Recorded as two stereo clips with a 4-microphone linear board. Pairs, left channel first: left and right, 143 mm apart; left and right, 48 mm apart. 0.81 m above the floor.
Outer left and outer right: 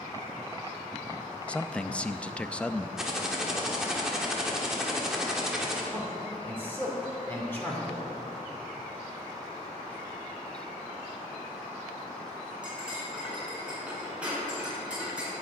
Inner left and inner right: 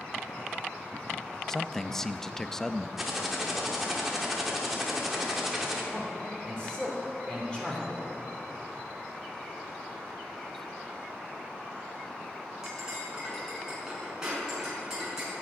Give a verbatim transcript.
Something seemed to tick suddenly. And silk and charcoal.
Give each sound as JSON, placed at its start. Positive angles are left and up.
{"t": 1.5, "sound": "a man speaking", "side_deg": 10, "distance_m": 0.6}
{"t": 3.0, "sound": "typing on a keyboard", "side_deg": -5, "distance_m": 2.5}
{"t": 5.9, "sound": "a man speaking", "side_deg": 15, "distance_m": 3.0}
{"t": 12.6, "sound": "cutlery clinking", "side_deg": -10, "distance_m": 6.5}